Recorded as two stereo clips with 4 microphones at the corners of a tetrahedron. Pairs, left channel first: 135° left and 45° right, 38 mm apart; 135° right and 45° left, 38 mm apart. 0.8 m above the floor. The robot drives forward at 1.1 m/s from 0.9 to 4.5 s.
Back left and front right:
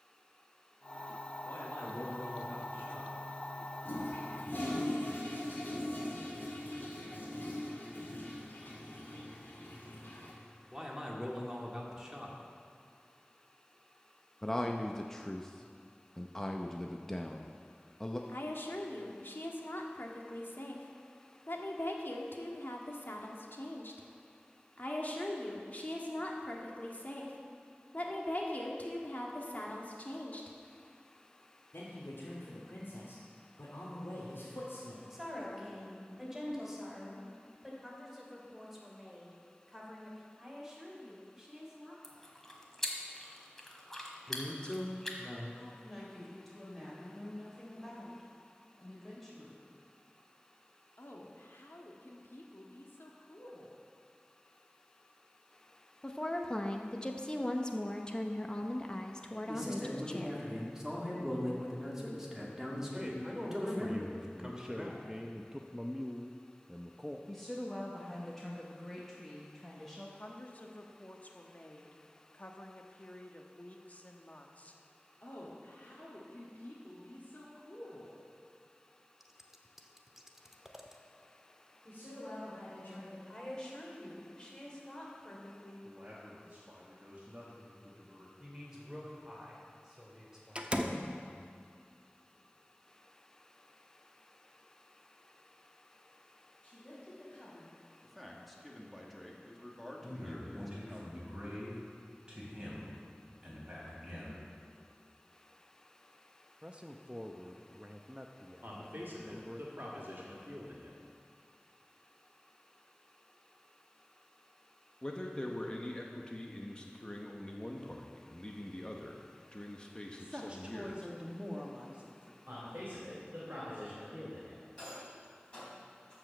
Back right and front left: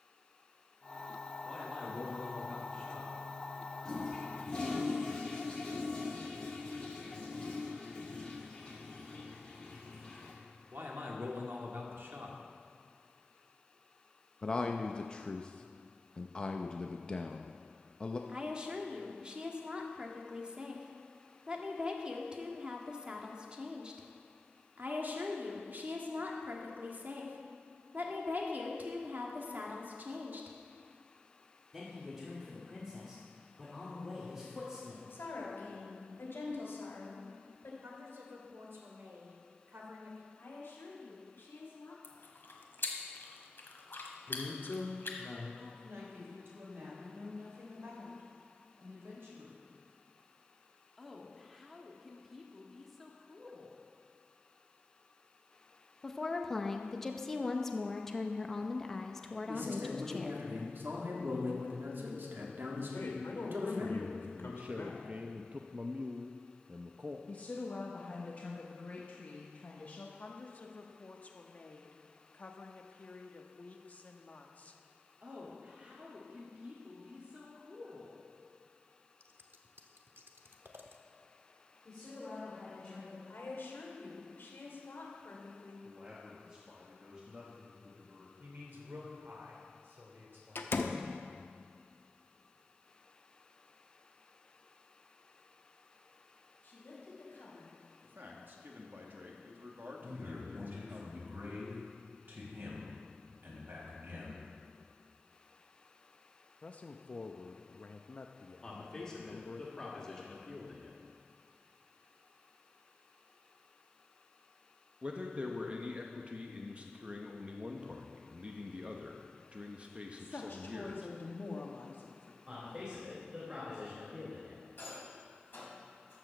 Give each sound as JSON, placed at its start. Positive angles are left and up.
{"t": 1.4, "sound": "a man speaking", "azimuth_deg": 135, "distance_m": 1.6}
{"t": 3.9, "sound": "a toilet flushing", "azimuth_deg": 155, "distance_m": 1.8}
{"t": 10.7, "sound": "a man speaking", "azimuth_deg": 25, "distance_m": 1.8}
{"t": 14.4, "sound": "a man speaking", "azimuth_deg": -165, "distance_m": 0.5}
{"t": 18.3, "sound": "a woman speaking", "azimuth_deg": 110, "distance_m": 1.3}
{"t": 24.8, "sound": "a woman speaking", "azimuth_deg": 85, "distance_m": 1.4}
{"t": 31.7, "sound": "a man speaking", "azimuth_deg": 135, "distance_m": 1.9}
{"t": 35.1, "sound": "a woman speaking", "azimuth_deg": -130, "distance_m": 3.0}
{"t": 37.8, "sound": "a woman speaking", "azimuth_deg": 35, "distance_m": 2.5}
{"t": 40.4, "sound": "a woman speaking", "azimuth_deg": -135, "distance_m": 2.5}
{"t": 42.0, "sound": "chewing", "azimuth_deg": -150, "distance_m": 1.3}
{"t": 44.3, "sound": "a man speaking", "azimuth_deg": -165, "distance_m": 1.7}
{"t": 45.6, "sound": "a woman speaking", "azimuth_deg": 45, "distance_m": 3.5}
{"t": 51.0, "sound": "a woman speaking", "azimuth_deg": 140, "distance_m": 1.4}
{"t": 56.0, "sound": "a woman speaking", "azimuth_deg": 155, "distance_m": 0.7}
{"t": 59.5, "sound": "a man speaking", "azimuth_deg": 30, "distance_m": 2.0}
{"t": 62.9, "sound": "a man speaking", "azimuth_deg": -120, "distance_m": 2.5}
{"t": 64.4, "sound": "a man speaking", "azimuth_deg": 20, "distance_m": 0.5}
{"t": 67.3, "sound": "a woman speaking", "azimuth_deg": -150, "distance_m": 1.0}
{"t": 70.2, "sound": "a woman speaking", "azimuth_deg": 180, "distance_m": 1.0}
{"t": 75.2, "sound": "a woman speaking", "azimuth_deg": 95, "distance_m": 1.8}
{"t": 79.2, "sound": "scissors", "azimuth_deg": 35, "distance_m": 0.8}
{"t": 81.8, "sound": "a woman speaking", "azimuth_deg": 165, "distance_m": 3.0}
{"t": 83.3, "sound": "a woman speaking", "azimuth_deg": -160, "distance_m": 2.5}
{"t": 85.8, "sound": "a man speaking", "azimuth_deg": -10, "distance_m": 1.4}
{"t": 88.4, "sound": "a man speaking", "azimuth_deg": 25, "distance_m": 3.0}
{"t": 90.5, "sound": "a door slam", "azimuth_deg": -110, "distance_m": 0.7}
{"t": 96.6, "sound": "a woman speaking", "azimuth_deg": -170, "distance_m": 4.0}
{"t": 98.0, "sound": "a man speaking", "azimuth_deg": 45, "distance_m": 1.6}
{"t": 100.0, "sound": "a man speaking", "azimuth_deg": 20, "distance_m": 4.0}
{"t": 106.6, "sound": "a man speaking", "azimuth_deg": -95, "distance_m": 0.6}
{"t": 108.6, "sound": "a man speaking", "azimuth_deg": -60, "distance_m": 1.8}
{"t": 115.0, "sound": "a man speaking", "azimuth_deg": 80, "distance_m": 0.8}
{"t": 120.2, "sound": "a woman speaking", "azimuth_deg": -105, "distance_m": 0.9}
{"t": 122.5, "sound": "a man speaking", "azimuth_deg": -10, "distance_m": 3.0}
{"t": 124.8, "sound": "a rattle", "azimuth_deg": -165, "distance_m": 4.5}